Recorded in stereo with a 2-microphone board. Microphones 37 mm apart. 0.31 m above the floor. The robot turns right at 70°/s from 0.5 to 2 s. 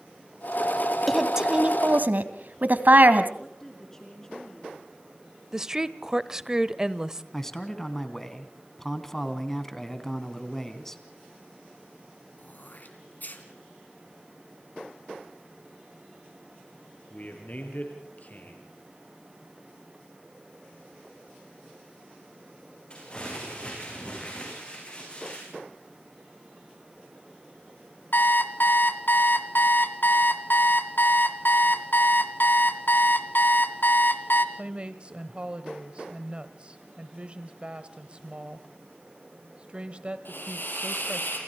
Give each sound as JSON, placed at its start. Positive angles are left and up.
{"t": 1.1, "sound": "a woman speaking", "azimuth_deg": 175, "distance_m": 1.9}
{"t": 3.4, "sound": "a woman speaking", "side_deg": 10, "distance_m": 4.5}
{"t": 5.5, "sound": "a woman speaking", "side_deg": -15, "distance_m": 0.9}
{"t": 7.3, "sound": "a man speaking", "side_deg": 10, "distance_m": 2.5}
{"t": 12.4, "sound": "throat clearing", "side_deg": 55, "distance_m": 3.0}
{"t": 17.1, "sound": "a man speaking", "side_deg": 50, "distance_m": 7.0}
{"t": 22.9, "sound": "crumpling", "side_deg": 25, "distance_m": 10.0}
{"t": 28.1, "sound": "an alarm clock", "side_deg": 65, "distance_m": 1.8}
{"t": 34.5, "sound": "a woman speaking", "side_deg": -30, "distance_m": 1.2}
{"t": 40.2, "sound": "a hiss", "side_deg": 70, "distance_m": 5.5}